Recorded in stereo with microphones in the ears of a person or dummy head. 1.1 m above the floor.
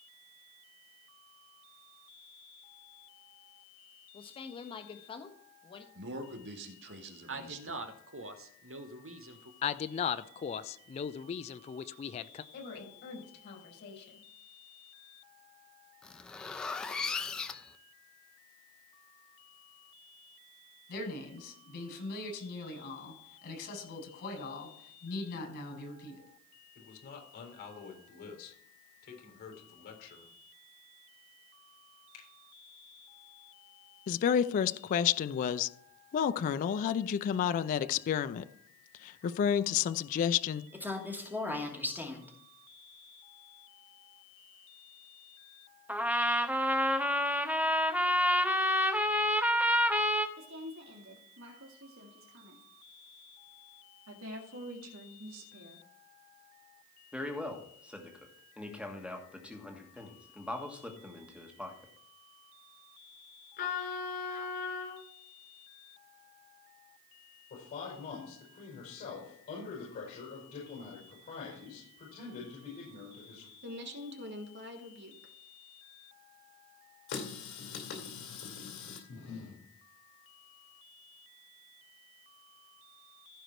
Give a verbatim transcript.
Well, Spangler, my good fellow, what... Nor could they see traces of... I did not, of course, know the reason for... I did not, of course, know the reason for which we had come... They were in earnest conversation. Their names, being familiar to nearly all, and accessible to quite all, need not now be repeated. It was not unhallowed bliss, taking her to the lecture. His very first question was, "Well, Colonel, how did you come out on that experiment?" referring to some suggestion. "It's on this floor, I understand." The stanza ended. Marcos resumed his comments. "I therefore returned in despair." "Very well," said the cook, and he counted out the two hundred pennies, and Babo slipped them into his pocket. For five months, the Queen herself, under the pressure of diplomatic proprieties, pretended to be ignorant of his... Submission to an implied rebuke.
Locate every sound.
4.1 s a woman speaking: 30° left (ahead or behind), 1.2 m
6.0 s a man speaking: 60° right (ahead or behind), 1.9 m
7.3 s a man speaking: 60° right (ahead or behind), 0.9 m
9.6 s a man speaking: 30° left (ahead or behind), 0.6 m
12.5 s a woman speaking: 60° left (ahead or behind), 5 m
16.0 s a zipper: 5° left (ahead or behind), 0.8 m
20.9 s a man speaking: 55° left (ahead or behind), 7.5 m
26.8 s a man speaking: 55° left (ahead or behind), 3.5 m
32.1 s a finger snap: 55° left (ahead or behind), 4.5 m
34.1 s a woman speaking: 45° left (ahead or behind), 0.6 m
40.7 s a woman speaking: 10° right (ahead or behind), 2.5 m
45.9 s a trumpet: 5° right (ahead or behind), 0.6 m
50.4 s a woman speaking: 60° right (ahead or behind), 3 m
54.1 s a woman speaking: 80° right, 1.9 m
57.1 s a man speaking: 5° right (ahead or behind), 1.4 m
63.6 s a trumpet: 50° left (ahead or behind), 6.5 m
67.5 s a man speaking: 45° left (ahead or behind), 5 m
73.6 s a woman speaking: 55° right (ahead or behind), 1.3 m
77.1 s a running tap: 65° left (ahead or behind), 2.5 m
79.1 s breathing: 80° left, 7 m